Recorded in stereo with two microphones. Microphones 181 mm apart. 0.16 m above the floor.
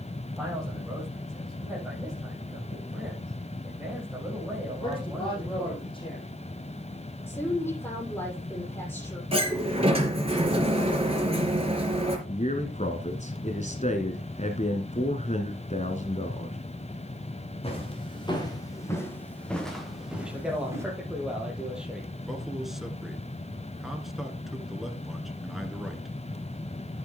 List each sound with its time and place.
0.4 s a man speaking: centre (ahead or behind), 8.5 m
4.8 s a man speaking: 25° left (ahead or behind), 6 m
7.3 s a woman speaking: 10° left (ahead or behind), 7 m
9.3 s a sliding door: 30° right (ahead or behind), 3 m
12.3 s a man speaking: 40° left (ahead or behind), 1.6 m
17.6 s footsteps: 30° left (ahead or behind), 4.5 m; by 20.9 s 15° right (ahead or behind), 4 m
20.2 s a man speaking: 5° right (ahead or behind), 4 m
22.2 s a man speaking: centre (ahead or behind), 2.5 m